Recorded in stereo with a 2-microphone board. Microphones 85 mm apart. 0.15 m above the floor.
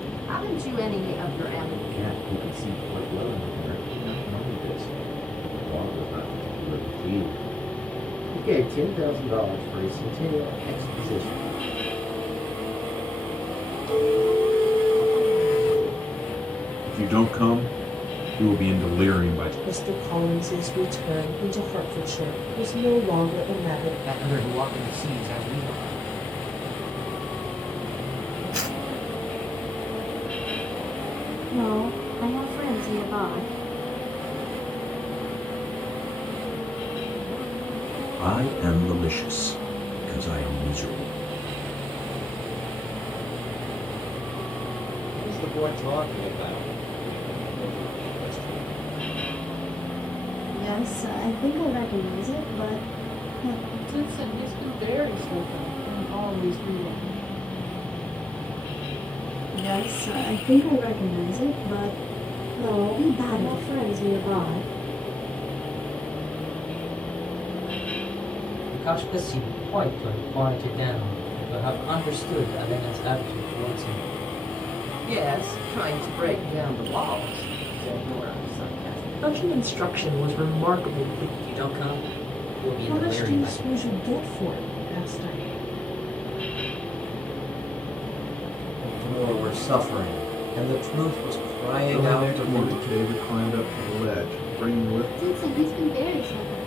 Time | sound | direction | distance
0.3 | a woman speaking | 25° right (ahead or behind) | 1.2 m
1.8 | a man speaking | 40° right (ahead or behind) | 1.7 m
8.3 | a man speaking | 20° right (ahead or behind) | 1.7 m
13.9 | a phone ringing | 65° left (ahead or behind) | 2.5 m
16.9 | a man speaking | 15° right (ahead or behind) | 1.0 m
19.6 | a woman speaking | 35° right (ahead or behind) | 2.5 m
24.1 | a man speaking | 15° right (ahead or behind) | 1.3 m
28.5 | a camera shutter | 35° right (ahead or behind) | 2.5 m
31.5 | a woman speaking | 15° right (ahead or behind) | 1.0 m
38.2 | a man speaking | 20° left (ahead or behind) | 1.1 m
45.1 | a man speaking | 50° left (ahead or behind) | 1.9 m
50.5 | a woman speaking | 35° left (ahead or behind) | 1.9 m
53.9 | a woman speaking | 50° right (ahead or behind) | 2.5 m
59.5 | a woman speaking | 25° left (ahead or behind) | 1.2 m
62.6 | a woman speaking | 40° right (ahead or behind) | 3 m
68.7 | a man speaking | 60° left (ahead or behind) | 2.5 m
75.1 | a woman speaking | 15° right (ahead or behind) | 1.0 m
79.2 | a woman speaking | 20° right (ahead or behind) | 1.1 m
81.4 | a man speaking | 40° left (ahead or behind) | 2.5 m
82.9 | a woman speaking | 30° left (ahead or behind) | 2 m
88.8 | a man speaking | 40° right (ahead or behind) | 2 m
91.9 | a man speaking | 20° right (ahead or behind) | 1.1 m
95.2 | a woman speaking | 25° left (ahead or behind) | 1.5 m